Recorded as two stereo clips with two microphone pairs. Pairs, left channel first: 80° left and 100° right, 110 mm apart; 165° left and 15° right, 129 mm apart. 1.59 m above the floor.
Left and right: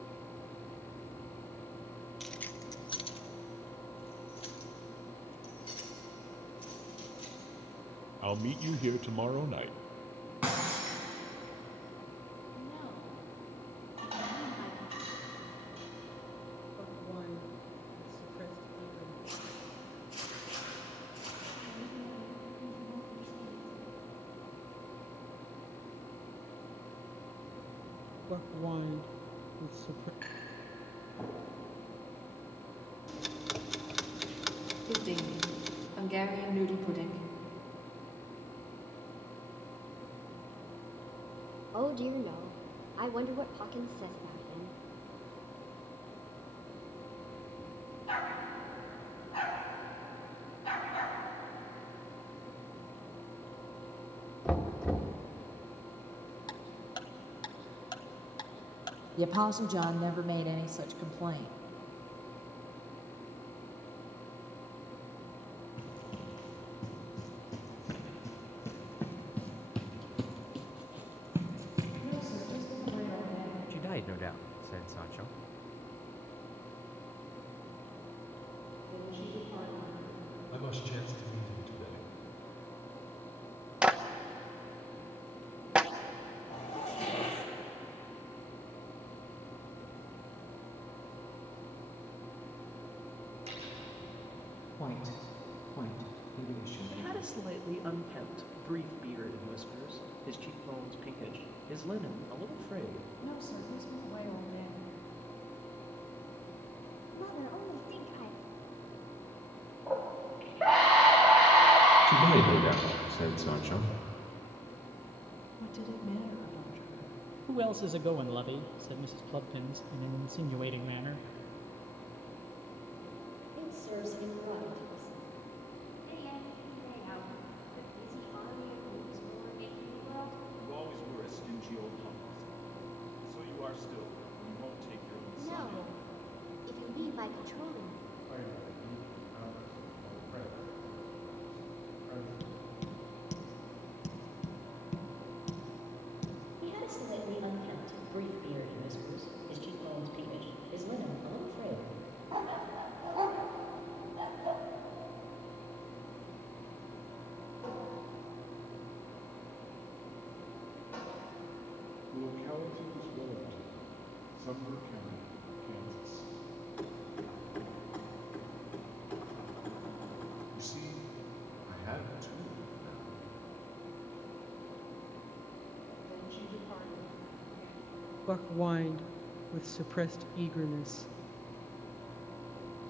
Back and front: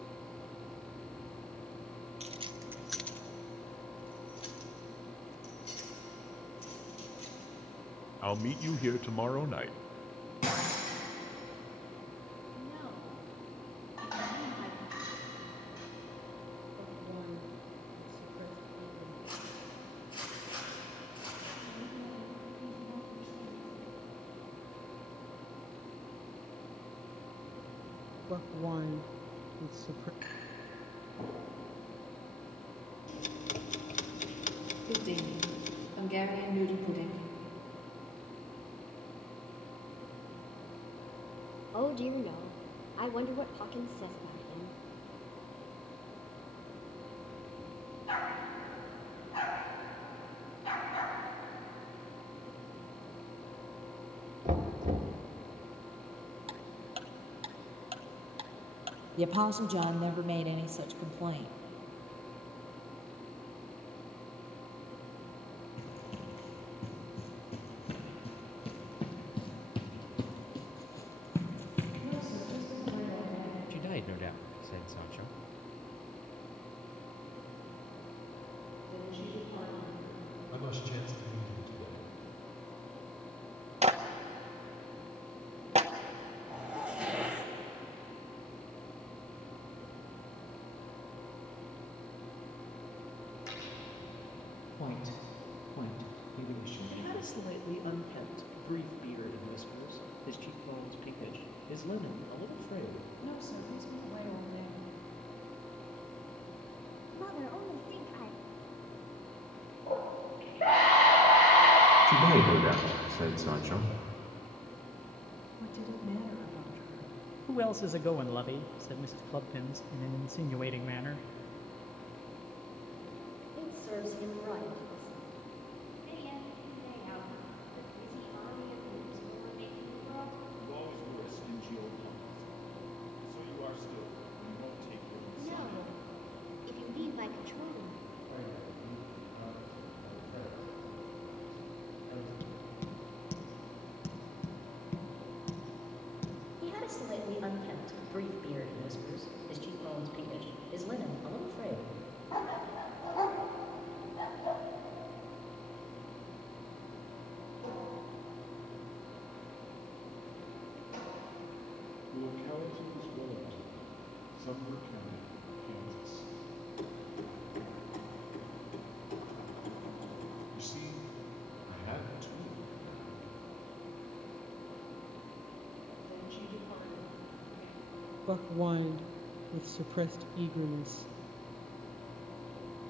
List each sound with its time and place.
2.2 s keys jangling: 15° right, 0.7 m; by 9.0 s 125° left, 6 m
8.2 s a man speaking: 115° right, 0.6 m
10.4 s breaking glass: straight behind, 6 m
12.6 s a woman speaking: 80° left, 2.5 m
14.0 s dishes clattering: 135° right, 6.5 m
16.8 s a woman speaking: straight ahead, 1.7 m
19.2 s a zipper: 145° right, 8 m
21.6 s a woman speaking: 175° right, 8.5 m
28.3 s a woman speaking: 80° right, 0.6 m
30.2 s tapping: 155° left, 8.5 m
33.1 s ticking: 175° left, 0.6 m
34.9 s a woman speaking: 170° left, 3.5 m
41.7 s a woman speaking: 145° right, 1.0 m
48.1 s a dog barking: 115° left, 4.5 m
54.5 s knocking: straight ahead, 1.6 m
56.5 s ticking: 25° left, 0.7 m
59.2 s a woman speaking: 55° right, 0.9 m
65.8 s running footsteps: 125° left, 3.5 m; by 73.0 s 105° right, 2 m
72.0 s a woman speaking: 130° left, 6.5 m
73.7 s a man speaking: 150° left, 0.7 m
78.8 s a woman speaking: 170° right, 5.5 m
80.5 s a man speaking: 115° left, 5.5 m
83.8 s a clap: 25° right, 0.9 m
86.5 s a zipper: 65° left, 3 m
93.5 s a dropped coin: 130° right, 6 m
94.8 s a woman speaking: 145° left, 1.7 m
96.9 s a woman speaking: straight behind, 1.9 m
103.2 s a woman speaking: 120° left, 3.5 m
107.1 s a woman speaking: 90° left, 1.6 m
109.9 s a scream: 170° left, 4 m
112.1 s a man speaking: 50° left, 2 m
115.6 s a woman speaking: 90° left, 2.5 m
117.5 s a man speaking: 125° right, 0.9 m
123.6 s a woman speaking: 120° right, 4 m
126.0 s a woman speaking: 140° left, 4 m
130.6 s a man speaking: 175° left, 3 m
135.3 s a woman speaking: 40° right, 1.4 m
138.0 s a man speaking: 155° left, 8.5 m
142.4 s tapping: 90° left, 1.0 m
146.6 s a woman speaking: 110° right, 3 m
152.3 s a dog barking: 140° right, 3 m
157.6 s a cupboard door: 155° left, 7 m
162.1 s a man speaking: 170° right, 3 m
166.8 s keys jangling: 155° left, 3 m
170.5 s a man speaking: 160° right, 3 m
176.0 s a woman speaking: 150° left, 4 m
178.3 s a woman speaking: 5° right, 0.6 m